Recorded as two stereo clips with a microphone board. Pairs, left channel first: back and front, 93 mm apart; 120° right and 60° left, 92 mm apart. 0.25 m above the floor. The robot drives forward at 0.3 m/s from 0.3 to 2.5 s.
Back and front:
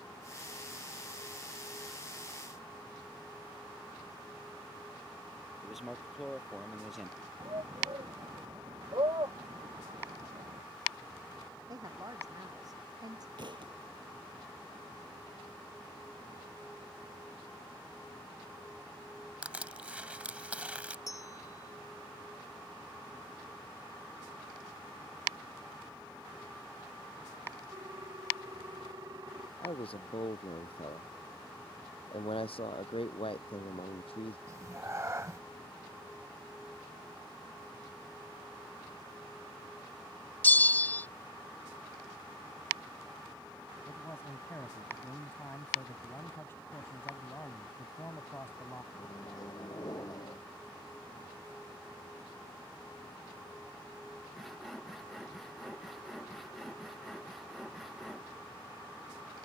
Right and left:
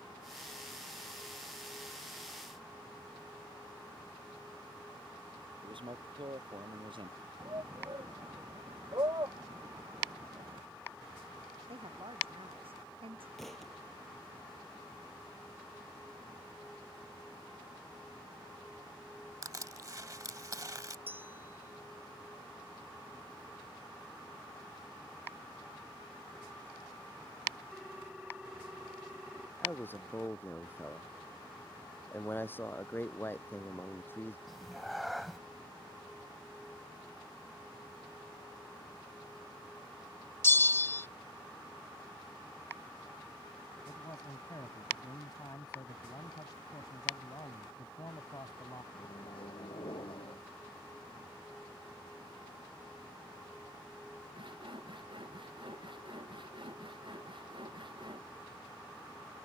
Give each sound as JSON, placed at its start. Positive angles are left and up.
{"t": 5.6, "sound": "a man speaking", "azimuth_deg": 85}
{"t": 7.4, "sound": "a shout", "azimuth_deg": 25}
{"t": 11.7, "sound": "a woman speaking", "azimuth_deg": 45}
{"t": 13.4, "sound": "a thud", "azimuth_deg": -30}
{"t": 19.4, "sound": "crushing", "azimuth_deg": 65}
{"t": 21.1, "sound": "a bell", "azimuth_deg": 125}
{"t": 27.7, "sound": "a ringtone", "azimuth_deg": -15}
{"t": 29.6, "sound": "a man speaking", "azimuth_deg": 170}
{"t": 34.5, "sound": "a cat meowing", "azimuth_deg": -30}
{"t": 40.4, "sound": "a bell", "azimuth_deg": -140}
{"t": 43.9, "sound": "a man speaking", "azimuth_deg": -130}
{"t": 48.9, "sound": "a microwave", "azimuth_deg": -140}
{"t": 54.3, "sound": "sawing", "azimuth_deg": 90}